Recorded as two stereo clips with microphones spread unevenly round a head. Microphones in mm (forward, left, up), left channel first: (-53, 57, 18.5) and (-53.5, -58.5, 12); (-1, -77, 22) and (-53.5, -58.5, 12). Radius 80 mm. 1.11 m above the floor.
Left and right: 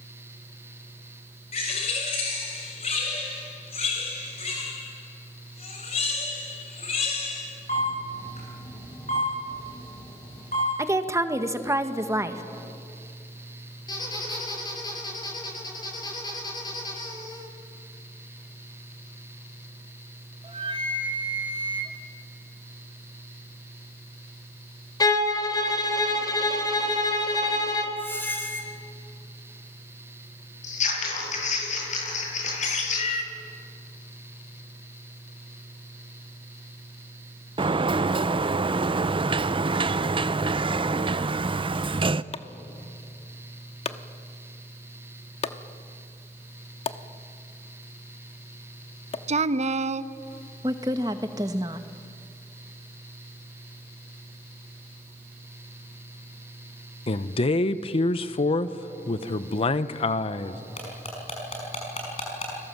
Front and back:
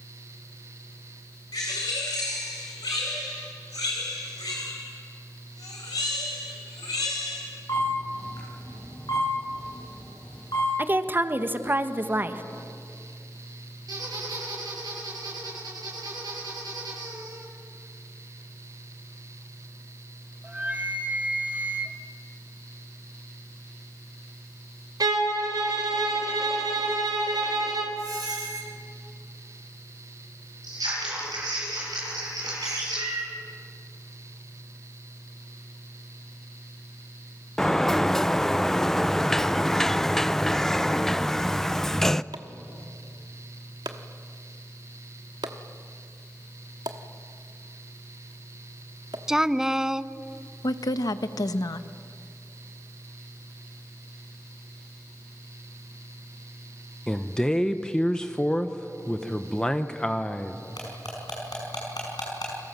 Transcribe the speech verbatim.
I gave Tommy the surprise of his life. What good habit does not? And day peers forth with her blank eyes.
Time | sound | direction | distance
1.5 | a bird | 35° left | 4 m
7.7 | a camera shutter | 35° left | 9.5 m
10.8 | a woman speaking | 155° right | 1.5 m
13.9 | a squeak | 145° left | 8.5 m
20.4 | a flute | 135° right | 4.5 m
25.0 | a violin | 150° left | 4 m
28.0 | a squeak | 160° left | 5 m
30.6 | scissors | 110° left | 9 m
32.6 | a bird | 110° left | 4 m
37.6 | a sliding door | 110° right | 0.6 m
42.3 | chopping | 125° left | 1.2 m
49.3 | a woman speaking | 120° right | 0.9 m
50.6 | a woman speaking | 25° right | 1.2 m
57.1 | a man speaking | 65° left | 0.9 m
60.8 | cutlery clinking | 30° left | 5.5 m